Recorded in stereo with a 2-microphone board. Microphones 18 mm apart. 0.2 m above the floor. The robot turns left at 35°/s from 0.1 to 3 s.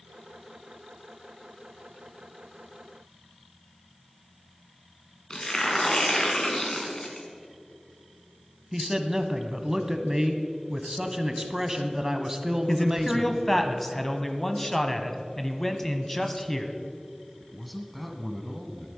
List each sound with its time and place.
5.3 s tearing paper: 40° left (ahead or behind), 2 m
8.7 s a man speaking: 30° right (ahead or behind), 1.1 m
12.7 s a man speaking: 10° left (ahead or behind), 1.2 m
17.4 s a man speaking: centre (ahead or behind), 1.3 m